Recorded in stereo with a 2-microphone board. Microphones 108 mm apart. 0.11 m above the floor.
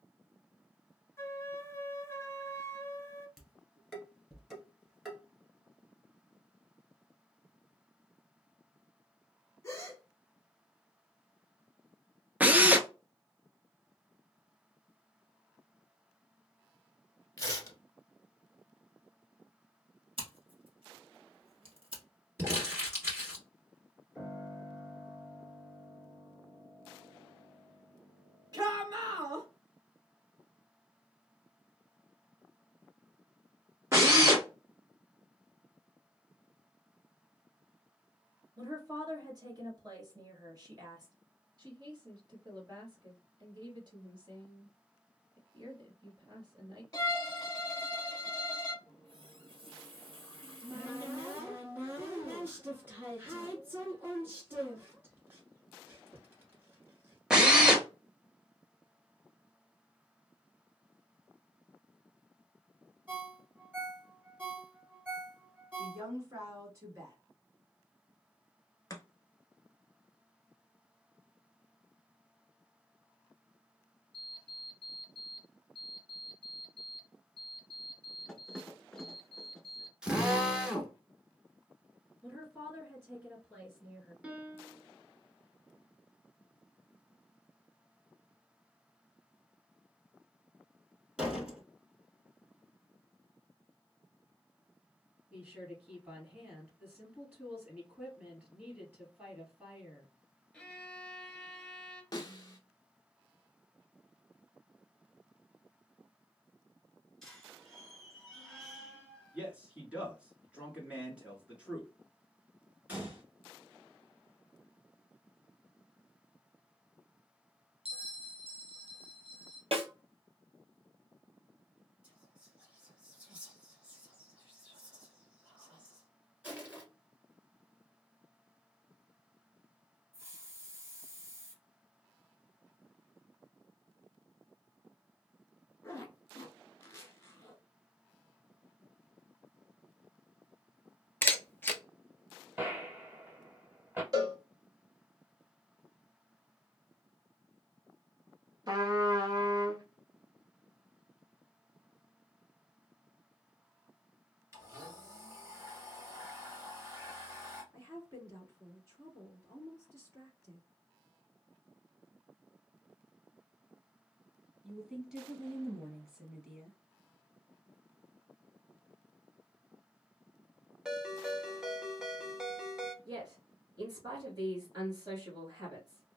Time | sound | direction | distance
1.2 | a flute | 25° left (ahead or behind) | 0.6 m
3.4 | dishes clattering | centre (ahead or behind) | 1.3 m
9.6 | a gasp | 25° left (ahead or behind) | 1.2 m
12.4 | a drill | 15° right (ahead or behind) | 0.6 m
17.4 | tearing paper | 30° left (ahead or behind) | 1.1 m
20.2 | scissors | 55° right (ahead or behind) | 1.5 m
22.4 | crumpling | 25° right (ahead or behind) | 1.9 m
24.1 | a piano | 10° right (ahead or behind) | 1.5 m
28.5 | a shout | 40° right (ahead or behind) | 1.4 m
33.9 | a drill | 25° right (ahead or behind) | 1.6 m
38.6 | a woman speaking | 40° right (ahead or behind) | 1.6 m
41.6 | a woman speaking | 40° right (ahead or behind) | 1.8 m
46.9 | a violin | 35° left (ahead or behind) | 1.0 m
48.9 | a running tap | 55° right (ahead or behind) | 1.3 m
50.4 | a cupboard door | 20° right (ahead or behind) | 1.3 m
57.3 | a drill | 10° right (ahead or behind) | 0.8 m
63.1 | a ringtone | 20° right (ahead or behind) | 1.0 m
65.8 | a woman speaking | 30° right (ahead or behind) | 1.7 m
68.9 | chopping | 30° left (ahead or behind) | 0.7 m
74.1 | an alarm clock | 5° left (ahead or behind) | 0.6 m
80.0 | a drill | 10° right (ahead or behind) | 0.7 m
82.2 | a woman speaking | 10° right (ahead or behind) | 1.8 m
84.2 | a piano | 15° right (ahead or behind) | 0.6 m
91.2 | a door slam | 10° right (ahead or behind) | 1.8 m
95.3 | a woman speaking | 15° right (ahead or behind) | 2.0 m
100.5 | a violin | 5° left (ahead or behind) | 0.8 m
102.1 | a snare drum | 35° left (ahead or behind) | 0.8 m
107.2 | a squeak | 5° left (ahead or behind) | 0.9 m
109.3 | a man speaking | 10° right (ahead or behind) | 1.2 m
112.9 | a gunshot | 15° right (ahead or behind) | 1.7 m
117.8 | a bell | 70° right (ahead or behind) | 0.6 m
119.7 | a snare drum | 65° right (ahead or behind) | 1.3 m
122.0 | whispering | 10° right (ahead or behind) | 1.7 m
126.4 | crushing | 15° right (ahead or behind) | 1.5 m
130.1 | a hiss | 25° right (ahead or behind) | 0.8 m
135.8 | a zipper | 25° left (ahead or behind) | 0.8 m
141.2 | a camera shutter | 20° left (ahead or behind) | 0.5 m
142.6 | a gunshot | 20° right (ahead or behind) | 0.9 m
144.1 | a cowbell | 40° right (ahead or behind) | 1.3 m
148.7 | a trumpet | 40° right (ahead or behind) | 0.9 m
154.5 | a blender | 25° right (ahead or behind) | 1.7 m
157.7 | a woman speaking | 30° right (ahead or behind) | 1.8 m
164.6 | a woman speaking | 5° right (ahead or behind) | 1.7 m
170.8 | a ringtone | 5° right (ahead or behind) | 0.6 m
173.1 | a woman speaking | 40° right (ahead or behind) | 1.8 m